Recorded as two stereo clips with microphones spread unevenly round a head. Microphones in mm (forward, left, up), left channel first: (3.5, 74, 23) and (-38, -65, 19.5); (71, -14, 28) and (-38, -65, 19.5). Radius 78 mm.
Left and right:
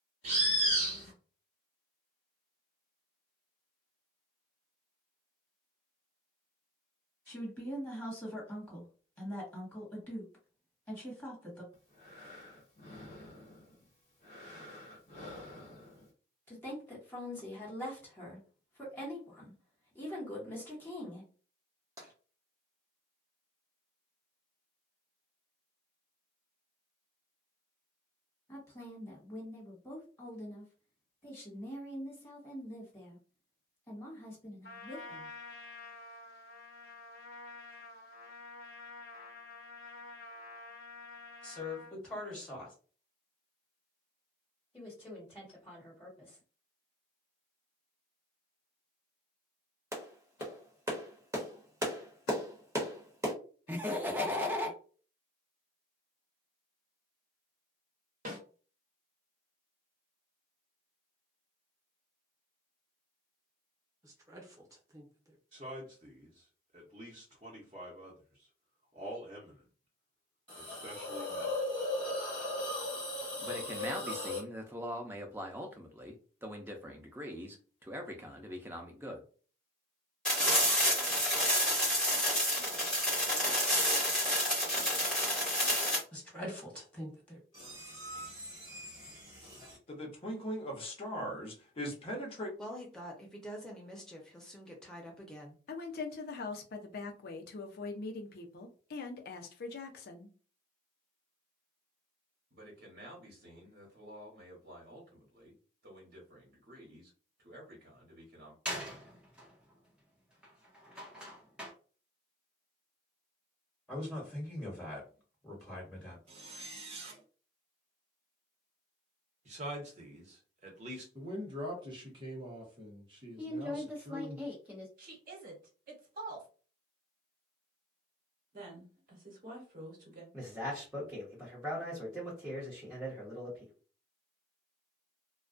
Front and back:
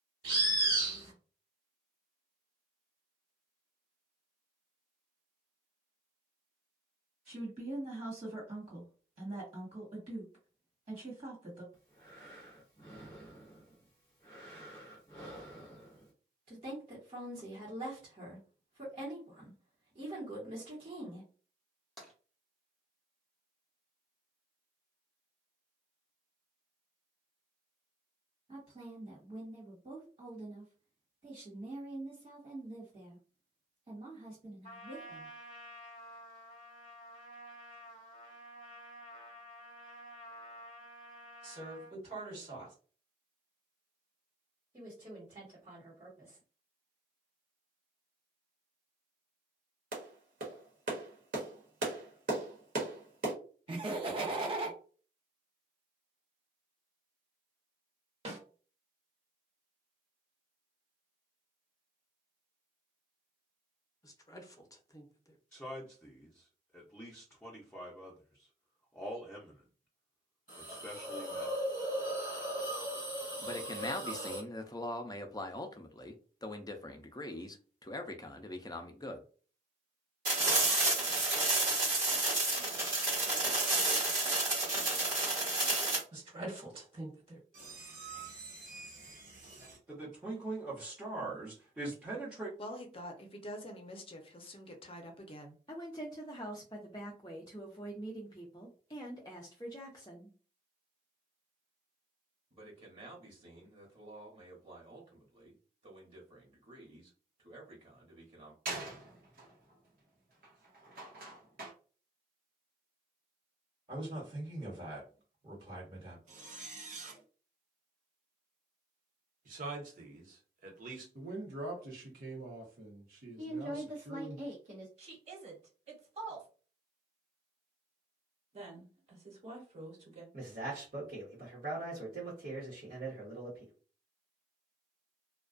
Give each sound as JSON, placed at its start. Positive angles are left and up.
{"t": 0.2, "sound": "a bird", "azimuth_deg": -120, "distance_m": 1.3}
{"t": 7.3, "sound": "a woman speaking", "azimuth_deg": 150, "distance_m": 1.5}
{"t": 11.7, "sound": "breathing", "azimuth_deg": 65, "distance_m": 1.5}
{"t": 16.5, "sound": "a woman speaking", "azimuth_deg": 150, "distance_m": 1.0}
{"t": 22.0, "sound": "tapping", "azimuth_deg": -55, "distance_m": 0.9}
{"t": 28.5, "sound": "a woman speaking", "azimuth_deg": 145, "distance_m": 1.4}
{"t": 34.6, "sound": "a trumpet", "azimuth_deg": 75, "distance_m": 0.8}
{"t": 41.4, "sound": "a woman speaking", "azimuth_deg": 155, "distance_m": 1.3}
{"t": 44.7, "sound": "a woman speaking", "azimuth_deg": 150, "distance_m": 1.2}
{"t": 49.9, "sound": "a clap", "azimuth_deg": -175, "distance_m": 1.0}
{"t": 53.7, "sound": "laughter", "azimuth_deg": 180, "distance_m": 0.6}
{"t": 58.2, "sound": "a snare drum", "azimuth_deg": -125, "distance_m": 1.1}
{"t": 64.0, "sound": "a woman speaking", "azimuth_deg": -35, "distance_m": 0.6}
{"t": 65.5, "sound": "a man speaking", "azimuth_deg": -50, "distance_m": 0.6}
{"t": 70.5, "sound": "a hiss", "azimuth_deg": 155, "distance_m": 1.4}
{"t": 73.4, "sound": "a man speaking", "azimuth_deg": -35, "distance_m": 0.5}
{"t": 80.2, "sound": "frying", "azimuth_deg": 155, "distance_m": 1.4}
{"t": 86.1, "sound": "a woman speaking", "azimuth_deg": 155, "distance_m": 1.4}
{"t": 87.5, "sound": "a squeak", "azimuth_deg": -170, "distance_m": 1.3}
{"t": 89.9, "sound": "a man speaking", "azimuth_deg": 125, "distance_m": 0.9}
{"t": 92.6, "sound": "a woman speaking", "azimuth_deg": -10, "distance_m": 0.6}
{"t": 95.7, "sound": "a woman speaking", "azimuth_deg": 90, "distance_m": 0.6}
{"t": 102.5, "sound": "a man speaking", "azimuth_deg": -120, "distance_m": 1.0}
{"t": 108.7, "sound": "a door slam", "azimuth_deg": 170, "distance_m": 0.8}
{"t": 113.9, "sound": "a man speaking", "azimuth_deg": 155, "distance_m": 1.3}
{"t": 116.3, "sound": "a zipper", "azimuth_deg": -155, "distance_m": 0.6}
{"t": 119.5, "sound": "a man speaking", "azimuth_deg": -150, "distance_m": 1.0}
{"t": 121.2, "sound": "a man speaking", "azimuth_deg": -165, "distance_m": 0.8}
{"t": 123.4, "sound": "a woman speaking", "azimuth_deg": 175, "distance_m": 0.7}
{"t": 125.0, "sound": "a woman speaking", "azimuth_deg": -130, "distance_m": 1.3}
{"t": 128.5, "sound": "a woman speaking", "azimuth_deg": -130, "distance_m": 1.2}
{"t": 130.3, "sound": "a man speaking", "azimuth_deg": 170, "distance_m": 0.9}